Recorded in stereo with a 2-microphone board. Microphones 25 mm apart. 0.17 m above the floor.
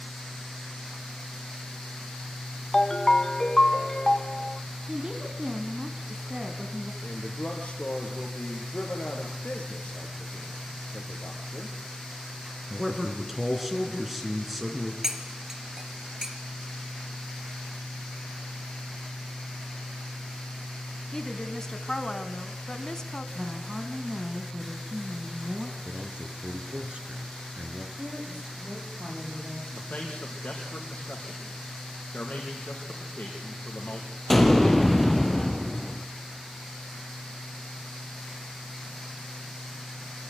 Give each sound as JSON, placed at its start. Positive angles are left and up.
{"t": 2.7, "sound": "a ringtone", "side_deg": 20, "distance_m": 0.6}
{"t": 4.9, "sound": "a woman speaking", "side_deg": -30, "distance_m": 1.5}
{"t": 7.0, "sound": "a man speaking", "side_deg": 60, "distance_m": 3.5}
{"t": 12.7, "sound": "a man speaking", "side_deg": -10, "distance_m": 2.0}
{"t": 15.0, "sound": "cutlery clinking", "side_deg": -15, "distance_m": 1.6}
{"t": 21.1, "sound": "a woman speaking", "side_deg": 25, "distance_m": 1.2}
{"t": 23.4, "sound": "a woman speaking", "side_deg": -5, "distance_m": 1.6}
{"t": 25.9, "sound": "a man speaking", "side_deg": -45, "distance_m": 2.5}
{"t": 28.0, "sound": "a woman speaking", "side_deg": -80, "distance_m": 6.0}
{"t": 29.7, "sound": "a man speaking", "side_deg": 75, "distance_m": 5.0}
{"t": 34.3, "sound": "an explosion", "side_deg": 0, "distance_m": 2.0}